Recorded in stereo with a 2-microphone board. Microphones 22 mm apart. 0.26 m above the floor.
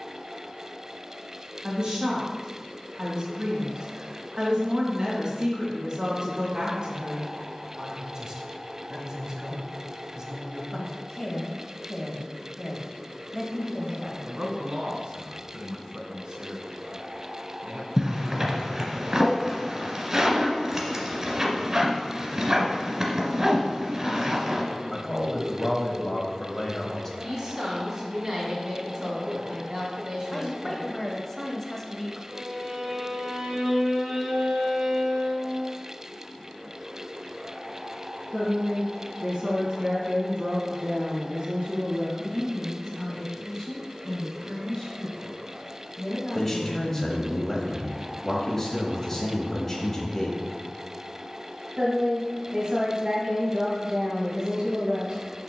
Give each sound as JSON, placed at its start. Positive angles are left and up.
{"t": 1.6, "sound": "a woman speaking", "side_deg": -45, "distance_m": 1.8}
{"t": 7.8, "sound": "a man speaking", "side_deg": -35, "distance_m": 1.3}
{"t": 10.7, "sound": "a woman speaking", "side_deg": 25, "distance_m": 1.4}
{"t": 14.2, "sound": "a man speaking", "side_deg": -45, "distance_m": 2.0}
{"t": 18.0, "sound": "a zipper", "side_deg": -30, "distance_m": 1.4}
{"t": 24.9, "sound": "a man speaking", "side_deg": 15, "distance_m": 1.4}
{"t": 27.2, "sound": "a woman speaking", "side_deg": -30, "distance_m": 2.0}
{"t": 30.3, "sound": "a woman speaking", "side_deg": 15, "distance_m": 0.9}
{"t": 32.3, "sound": "a violin", "side_deg": -40, "distance_m": 3.0}
{"t": 38.3, "sound": "a woman speaking", "side_deg": -50, "distance_m": 2.5}
{"t": 42.2, "sound": "a woman speaking", "side_deg": 30, "distance_m": 1.9}
{"t": 46.4, "sound": "a man speaking", "side_deg": 20, "distance_m": 1.1}
{"t": 51.8, "sound": "a woman speaking", "side_deg": -35, "distance_m": 1.8}